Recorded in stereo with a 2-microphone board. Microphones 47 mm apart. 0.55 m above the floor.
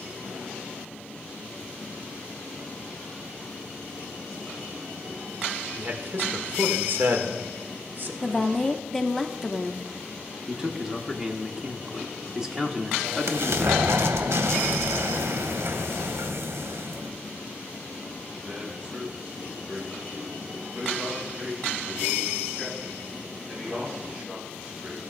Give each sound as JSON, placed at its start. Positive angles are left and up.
{"t": 5.8, "sound": "a man speaking", "side_deg": -50, "distance_m": 1.5}
{"t": 8.2, "sound": "a woman speaking", "side_deg": 5, "distance_m": 0.7}
{"t": 10.5, "sound": "a man speaking", "side_deg": -15, "distance_m": 0.9}
{"t": 13.0, "sound": "an explosion", "side_deg": -80, "distance_m": 0.8}
{"t": 18.4, "sound": "a man speaking", "side_deg": -15, "distance_m": 3.5}